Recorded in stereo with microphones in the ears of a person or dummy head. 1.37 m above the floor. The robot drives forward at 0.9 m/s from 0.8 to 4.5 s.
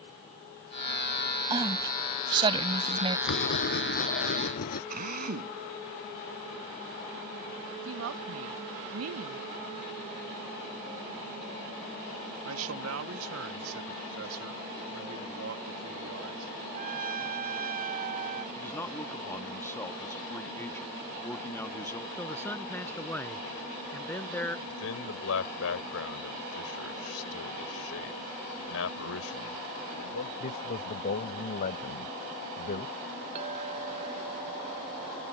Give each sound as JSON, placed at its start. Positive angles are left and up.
{"t": 1.5, "sound": "a woman speaking", "side_deg": -25}
{"t": 3.3, "sound": "writing", "side_deg": 65}
{"t": 4.9, "sound": "a drill", "side_deg": -45}
{"t": 7.8, "sound": "a woman speaking", "side_deg": -80}
{"t": 12.4, "sound": "a man speaking", "side_deg": -80}
{"t": 16.7, "sound": "a trumpet", "side_deg": -45}
{"t": 18.6, "sound": "a man speaking", "side_deg": 15}
{"t": 22.2, "sound": "a man speaking", "side_deg": 15}
{"t": 24.7, "sound": "a man speaking", "side_deg": 85}
{"t": 30.4, "sound": "a man speaking", "side_deg": 50}
{"t": 33.4, "sound": "a clink", "side_deg": -40}